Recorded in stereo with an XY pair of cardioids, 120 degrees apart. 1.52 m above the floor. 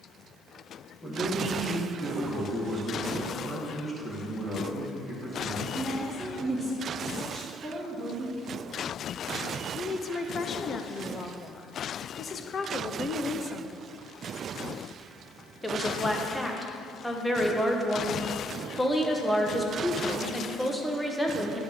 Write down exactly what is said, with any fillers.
Und wenn ich die Kurve eine Strömung oder you need some refreshment after you walk. Missus Crocker will bring you in something. It was a black cat, a very large one, fully as large as Pluto and closely resembling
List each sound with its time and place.
1.0 s a man speaking: 5° left, 2.5 m
5.7 s a woman speaking: 10° right, 2.5 m
9.7 s a woman speaking: 40° left, 0.7 m
15.6 s a woman speaking: 5° left, 1.0 m